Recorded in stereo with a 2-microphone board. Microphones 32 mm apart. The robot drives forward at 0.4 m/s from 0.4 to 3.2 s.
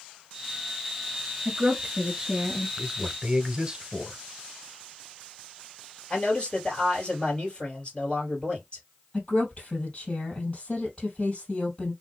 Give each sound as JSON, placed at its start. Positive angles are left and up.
{"t": 1.4, "sound": "a woman speaking", "side_deg": -30, "distance_m": 1.3}
{"t": 2.8, "sound": "a man speaking", "side_deg": -25, "distance_m": 1.2}
{"t": 6.1, "sound": "a man speaking", "side_deg": 30, "distance_m": 3.0}
{"t": 9.1, "sound": "a woman speaking", "side_deg": 40, "distance_m": 3.0}